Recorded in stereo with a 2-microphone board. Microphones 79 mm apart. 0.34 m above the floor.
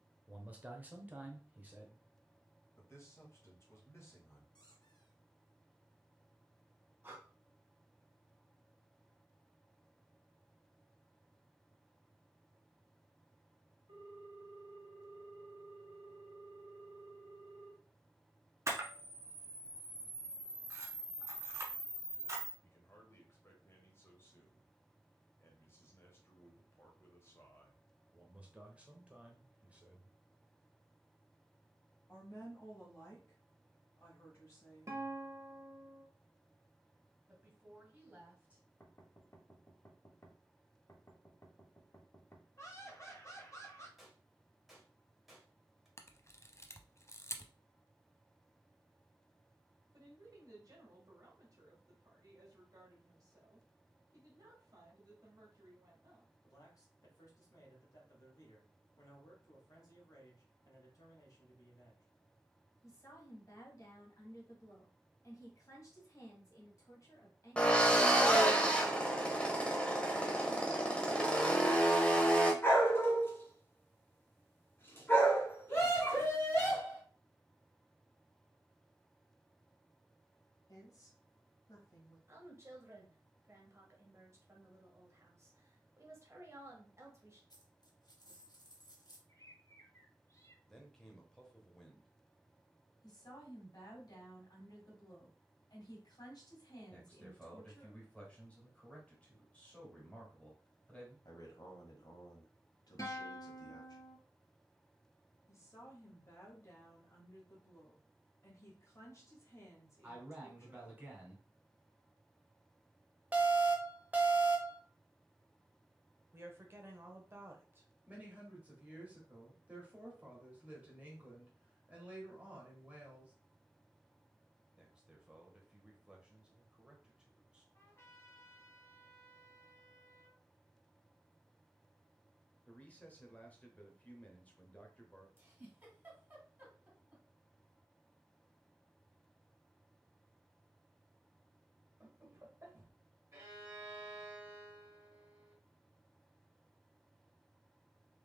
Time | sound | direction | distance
0.3 | a man speaking | 15° right (ahead or behind) | 0.9 m
2.8 | a man speaking | 35° left (ahead or behind) | 1.6 m
4.5 | a squeak | 65° left (ahead or behind) | 1.2 m
7.0 | breathing | 30° right (ahead or behind) | 1.4 m
13.9 | a ringtone | 75° right (ahead or behind) | 1.6 m
18.7 | a camera shutter | 40° right (ahead or behind) | 1.1 m
22.6 | a man speaking | 35° left (ahead or behind) | 1.3 m
28.1 | a man speaking | 15° right (ahead or behind) | 1.1 m
32.1 | a woman speaking | 35° left (ahead or behind) | 1.6 m
34.9 | a guitar | 40° right (ahead or behind) | 1.3 m
37.3 | a woman speaking | 20° right (ahead or behind) | 2.5 m
38.8 | knocking | 35° left (ahead or behind) | 0.8 m
42.6 | laughter | 40° left (ahead or behind) | 1.5 m
44.0 | a gunshot | 5° right (ahead or behind) | 1.2 m
46.0 | a camera shutter | 35° left (ahead or behind) | 0.5 m
49.9 | a woman speaking | 50° right (ahead or behind) | 1.8 m
56.4 | a man speaking | 50° left (ahead or behind) | 1.8 m
62.8 | a woman speaking | 45° left (ahead or behind) | 1.9 m
67.6 | a drill | 15° left (ahead or behind) | 0.9 m
72.6 | a dog barking | 30° left (ahead or behind) | 1.3 m
75.7 | a scream | 35° left (ahead or behind) | 2 m
80.7 | a woman speaking | 50° left (ahead or behind) | 1.5 m
82.3 | a woman speaking | 35° right (ahead or behind) | 1.3 m
87.5 | a dropped coin | 60° left (ahead or behind) | 0.8 m
89.3 | a bird | 40° left (ahead or behind) | 0.8 m
90.7 | a man speaking | 5° left (ahead or behind) | 1.0 m
93.0 | a woman speaking | 60° left (ahead or behind) | 2 m
96.9 | a man speaking | 20° left (ahead or behind) | 2 m
101.2 | a man speaking | 55° left (ahead or behind) | 1.5 m
103.0 | a guitar | 45° left (ahead or behind) | 1.2 m
105.5 | a woman speaking | 40° left (ahead or behind) | 1.8 m
110.0 | a man speaking | 20° right (ahead or behind) | 1.8 m
113.3 | an alarm | 20° right (ahead or behind) | 0.8 m
116.3 | a woman speaking | 30° right (ahead or behind) | 1.0 m
118.1 | a woman speaking | 20° right (ahead or behind) | 1.6 m
124.8 | a man speaking | 10° right (ahead or behind) | 1.1 m
127.7 | a trumpet | 35° left (ahead or behind) | 0.9 m
132.7 | a man speaking | 20° left (ahead or behind) | 0.8 m
135.4 | a giggle | 25° right (ahead or behind) | 2 m
142.0 | laughter | 30° right (ahead or behind) | 1.0 m
143.3 | a violin | 35° right (ahead or behind) | 1.8 m